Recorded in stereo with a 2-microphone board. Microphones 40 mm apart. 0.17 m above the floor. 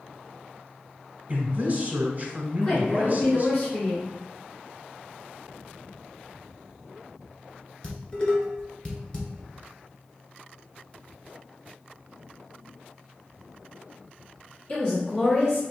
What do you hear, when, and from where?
1.3 s a man speaking: 30° right (ahead or behind), 1.5 m
2.6 s a woman speaking: 40° left (ahead or behind), 2 m
7.8 s dishes clattering: 30° left (ahead or behind), 1.5 m
14.7 s a woman speaking: 35° left (ahead or behind), 1.8 m